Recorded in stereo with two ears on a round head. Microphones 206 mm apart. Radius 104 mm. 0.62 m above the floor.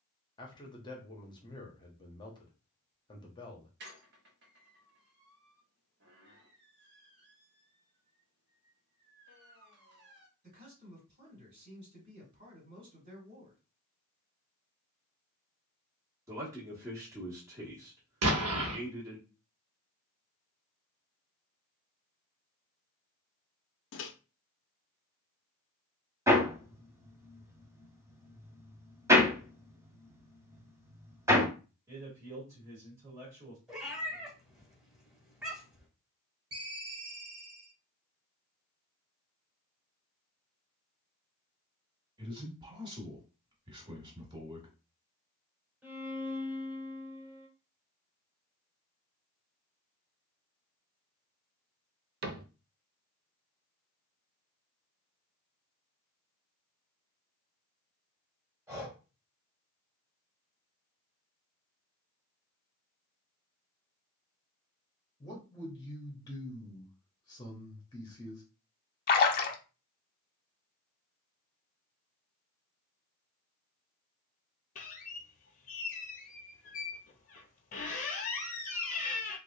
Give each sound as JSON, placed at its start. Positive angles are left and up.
{"t": 0.4, "sound": "a man speaking", "side_deg": 20, "distance_m": 0.9}
{"t": 3.8, "sound": "a squeak", "side_deg": -50, "distance_m": 1.0}
{"t": 10.4, "sound": "a man speaking", "side_deg": -35, "distance_m": 1.8}
{"t": 16.3, "sound": "a man speaking", "side_deg": -15, "distance_m": 1.1}
{"t": 18.2, "sound": "an explosion", "side_deg": -65, "distance_m": 1.1}
{"t": 23.9, "sound": "a microwave", "side_deg": 55, "distance_m": 0.6}
{"t": 26.3, "sound": "hammering", "side_deg": -15, "distance_m": 1.3}
{"t": 31.9, "sound": "a man speaking", "side_deg": -10, "distance_m": 1.5}
{"t": 33.7, "sound": "a cat meowing", "side_deg": 0, "distance_m": 1.6}
{"t": 36.5, "sound": "a ringtone", "side_deg": -70, "distance_m": 1.5}
{"t": 42.2, "sound": "a man speaking", "side_deg": -20, "distance_m": 1.4}
{"t": 45.8, "sound": "a violin", "side_deg": -5, "distance_m": 1.6}
{"t": 52.2, "sound": "a cupboard door", "side_deg": -45, "distance_m": 0.7}
{"t": 58.7, "sound": "breathing", "side_deg": -10, "distance_m": 1.1}
{"t": 65.2, "sound": "a man speaking", "side_deg": 20, "distance_m": 1.1}
{"t": 69.1, "sound": "a splash", "side_deg": 40, "distance_m": 0.5}
{"t": 74.8, "sound": "a squeak", "side_deg": 35, "distance_m": 0.8}